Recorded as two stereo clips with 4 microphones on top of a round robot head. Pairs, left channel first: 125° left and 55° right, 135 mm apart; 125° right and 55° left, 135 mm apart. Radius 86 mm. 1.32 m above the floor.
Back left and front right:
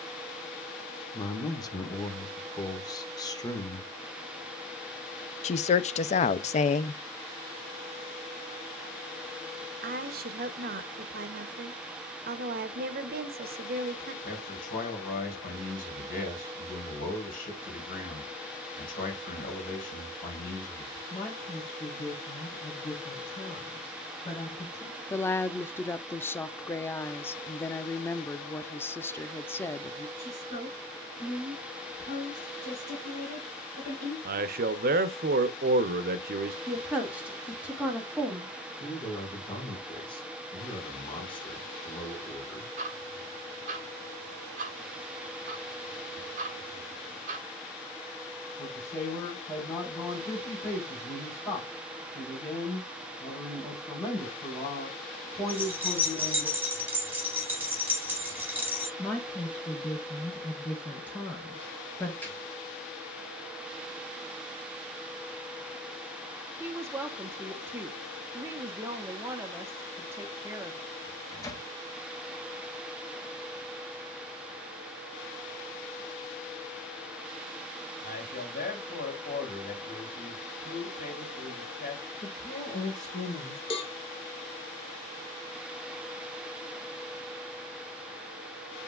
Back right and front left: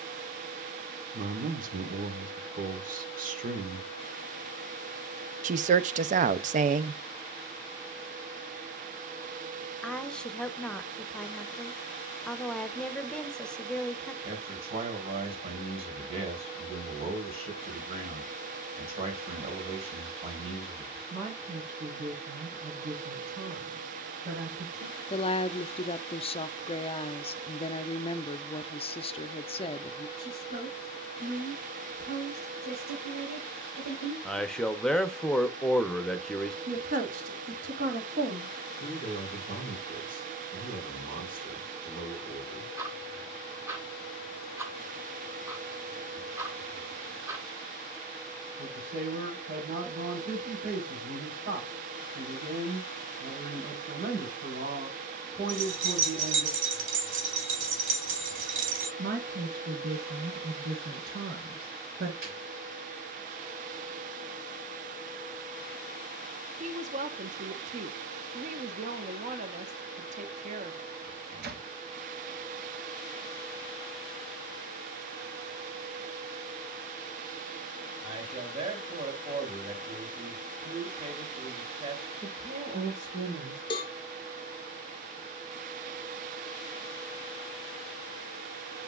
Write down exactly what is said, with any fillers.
My mental was strange. She searched us out, saying, I should hope not, replied Humphrey, although I have never been so severely tempted. After a trial rise by means of the gas, began to lower the ship to the ground and tried from an elevation by means of it. My trips were different at different times, but I particularly... The lad lifted up his soft grey eyes, and then I remembered what his sister had said. She spoke, moved, posed, gesticulated, like an idiot. I shall therefore order that you... He approached. He took on a form. Either of the barnacles, or of a monster, low order. But the sailor had not gone fifty paces when he stopped, and again, uttering a tremendous hurrah, pointed toward the angle. My trips were different at different times, but he was welcome to it too. He was the only one of us who could take care of it. I shall therefore order that you receive two tablespoons of test. The pair of swimmers.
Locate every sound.
1.1 s a man speaking: 65° left, 1.2 m
5.4 s a woman speaking: 85° left, 0.6 m
9.8 s a woman speaking: 40° right, 0.8 m
14.2 s a man speaking: 100° left, 4 m
21.1 s a woman speaking: 75° left, 4 m
25.1 s a woman speaking: 165° right, 0.6 m
30.2 s a woman speaking: 90° left, 5 m
34.2 s a man speaking: 40° right, 0.8 m
36.7 s a woman speaking: 25° left, 2 m
38.8 s a man speaking: 75° left, 5 m
42.8 s ticking: 20° right, 1.8 m
48.6 s a man speaking: 60° left, 4.5 m
55.5 s keys jangling: 25° left, 4.5 m
59.0 s a woman speaking: 45° left, 1.1 m
62.2 s a snare drum: 50° left, 5 m
66.6 s a woman speaking: 20° left, 1.2 m
71.0 s a microwave: 60° left, 1.2 m
78.0 s a man speaking: 105° left, 3 m
82.2 s a woman speaking: 95° left, 5 m
83.7 s a cowbell: 175° left, 0.8 m